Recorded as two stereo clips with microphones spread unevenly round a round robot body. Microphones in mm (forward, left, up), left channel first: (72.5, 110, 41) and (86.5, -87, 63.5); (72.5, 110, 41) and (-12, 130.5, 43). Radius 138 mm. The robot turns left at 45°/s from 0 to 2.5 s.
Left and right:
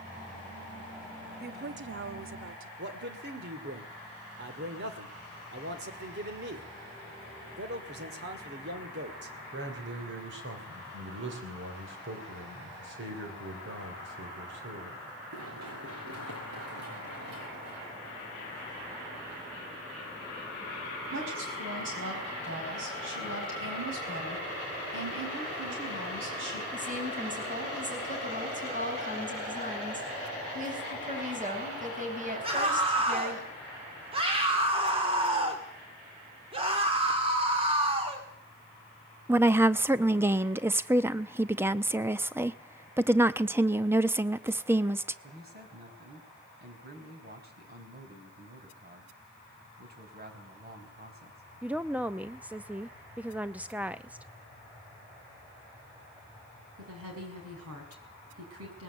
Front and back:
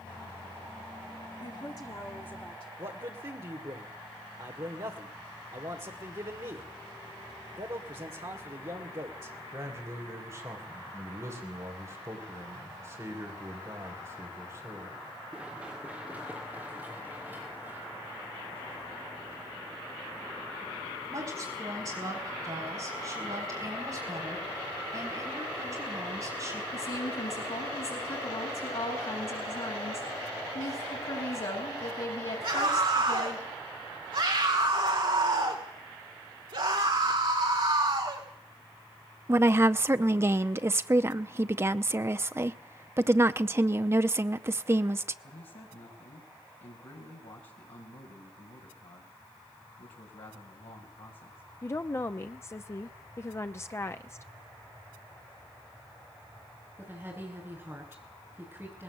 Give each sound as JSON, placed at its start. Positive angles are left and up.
{"t": 1.4, "sound": "a woman speaking", "azimuth_deg": -45, "distance_m": 1.2}
{"t": 2.8, "sound": "a man speaking", "azimuth_deg": -135, "distance_m": 1.8}
{"t": 9.5, "sound": "a man speaking", "azimuth_deg": -125, "distance_m": 4.0}
{"t": 15.3, "sound": "running footsteps", "azimuth_deg": -100, "distance_m": 4.0}
{"t": 21.1, "sound": "a woman speaking", "azimuth_deg": -130, "distance_m": 5.5}
{"t": 26.7, "sound": "a woman speaking", "azimuth_deg": -35, "distance_m": 7.0}
{"t": 32.4, "sound": "a scream", "azimuth_deg": -155, "distance_m": 2.5}
{"t": 39.3, "sound": "a woman speaking", "azimuth_deg": -165, "distance_m": 0.5}
{"t": 45.2, "sound": "a man speaking", "azimuth_deg": -45, "distance_m": 4.0}
{"t": 51.6, "sound": "a woman speaking", "azimuth_deg": 5, "distance_m": 0.6}
{"t": 56.8, "sound": "a woman speaking", "azimuth_deg": -115, "distance_m": 6.0}